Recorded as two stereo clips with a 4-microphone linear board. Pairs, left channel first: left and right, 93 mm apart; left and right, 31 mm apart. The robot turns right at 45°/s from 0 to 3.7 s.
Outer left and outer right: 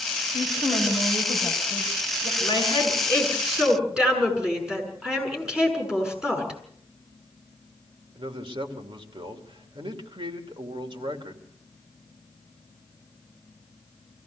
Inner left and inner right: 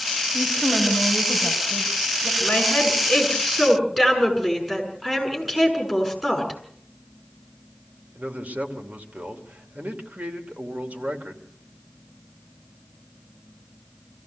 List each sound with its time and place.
0.3 s a woman speaking: 75° left, 4 m; by 2.3 s 160° left, 4 m
2.4 s a woman speaking: 130° left, 7 m; by 6.6 s 170° right, 7 m
8.2 s a man speaking: 65° right (ahead or behind), 2.5 m